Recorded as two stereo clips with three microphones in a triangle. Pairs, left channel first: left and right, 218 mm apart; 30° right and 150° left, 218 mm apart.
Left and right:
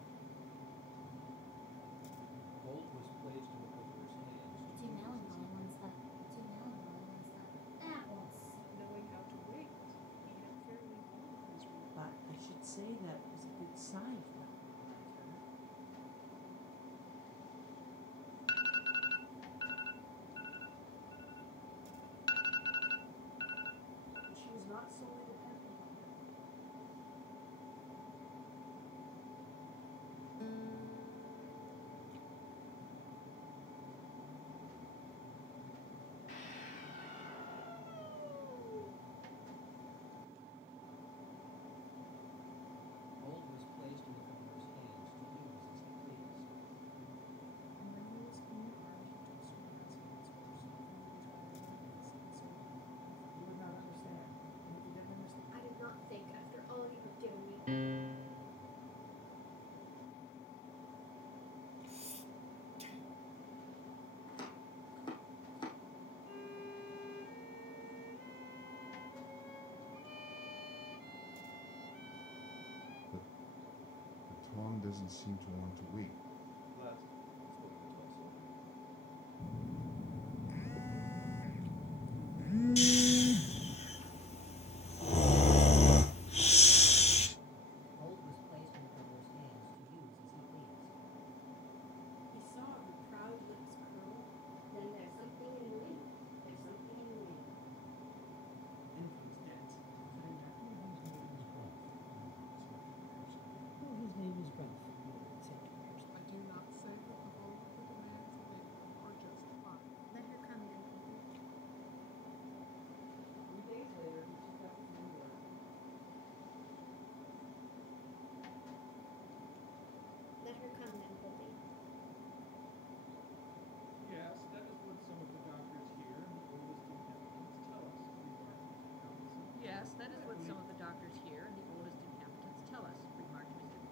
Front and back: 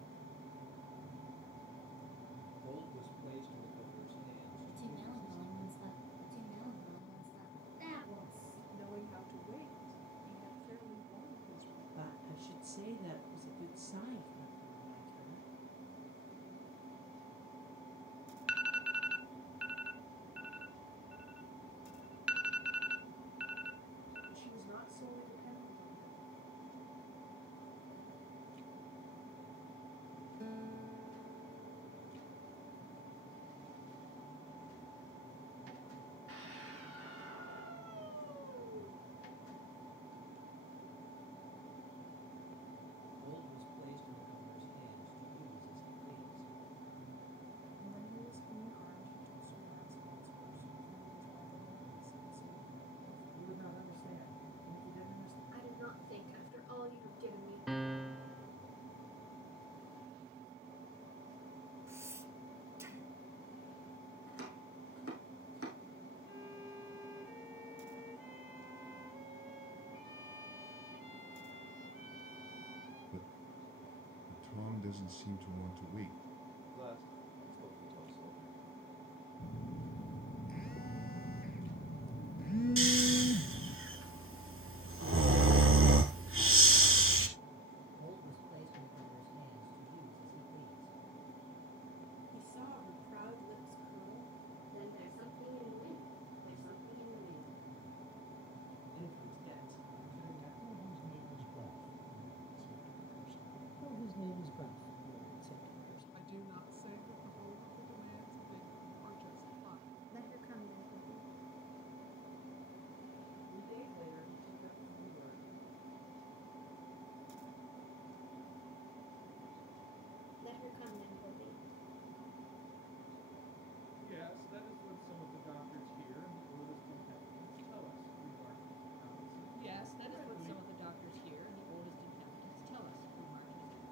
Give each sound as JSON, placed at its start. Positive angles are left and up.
{"t": 2.6, "sound": "a man speaking", "azimuth_deg": 180, "distance_m": 6.0}
{"t": 4.7, "sound": "a woman speaking", "azimuth_deg": -175, "distance_m": 4.0}
{"t": 6.2, "sound": "a woman speaking", "azimuth_deg": -165, "distance_m": 3.0}
{"t": 8.7, "sound": "a woman speaking", "azimuth_deg": -135, "distance_m": 2.5}
{"t": 11.9, "sound": "a woman speaking", "azimuth_deg": -165, "distance_m": 5.5}
{"t": 18.5, "sound": "an alarm", "azimuth_deg": 75, "distance_m": 1.0}
{"t": 24.3, "sound": "a woman speaking", "azimuth_deg": 170, "distance_m": 7.0}
{"t": 30.4, "sound": "a guitar", "azimuth_deg": 115, "distance_m": 1.2}
{"t": 36.3, "sound": "a scream", "azimuth_deg": 145, "distance_m": 7.5}
{"t": 43.2, "sound": "a man speaking", "azimuth_deg": 175, "distance_m": 7.0}
{"t": 47.8, "sound": "a woman speaking", "azimuth_deg": 75, "distance_m": 2.0}
{"t": 53.4, "sound": "a man speaking", "azimuth_deg": 160, "distance_m": 7.0}
{"t": 55.5, "sound": "a woman speaking", "azimuth_deg": 145, "distance_m": 7.0}
{"t": 57.7, "sound": "a piano", "azimuth_deg": -120, "distance_m": 0.6}
{"t": 61.9, "sound": "breathing", "azimuth_deg": -135, "distance_m": 1.0}
{"t": 64.3, "sound": "chopping", "azimuth_deg": 160, "distance_m": 5.0}
{"t": 66.2, "sound": "a violin", "azimuth_deg": 180, "distance_m": 8.0}
{"t": 73.1, "sound": "a man speaking", "azimuth_deg": 165, "distance_m": 2.5}
{"t": 76.7, "sound": "a man speaking", "azimuth_deg": -145, "distance_m": 4.5}
{"t": 79.4, "sound": "a phone buzzing", "azimuth_deg": 10, "distance_m": 0.8}
{"t": 82.8, "sound": "snoring", "azimuth_deg": 150, "distance_m": 1.7}
{"t": 88.0, "sound": "a man speaking", "azimuth_deg": 180, "distance_m": 10.0}
{"t": 92.3, "sound": "a woman speaking", "azimuth_deg": 120, "distance_m": 3.5}
{"t": 94.7, "sound": "a woman speaking", "azimuth_deg": 135, "distance_m": 5.5}
{"t": 98.9, "sound": "a man speaking", "azimuth_deg": -95, "distance_m": 4.5}
{"t": 100.6, "sound": "a man speaking", "azimuth_deg": -120, "distance_m": 5.0}
{"t": 103.8, "sound": "a man speaking", "azimuth_deg": 40, "distance_m": 1.9}
{"t": 106.1, "sound": "a woman speaking", "azimuth_deg": 125, "distance_m": 1.1}
{"t": 110.1, "sound": "a woman speaking", "azimuth_deg": 75, "distance_m": 2.0}
{"t": 113.5, "sound": "a woman speaking", "azimuth_deg": 160, "distance_m": 4.5}
{"t": 120.4, "sound": "a woman speaking", "azimuth_deg": 30, "distance_m": 2.5}
{"t": 124.0, "sound": "a woman speaking", "azimuth_deg": -130, "distance_m": 3.0}
{"t": 129.5, "sound": "a woman speaking", "azimuth_deg": -175, "distance_m": 1.5}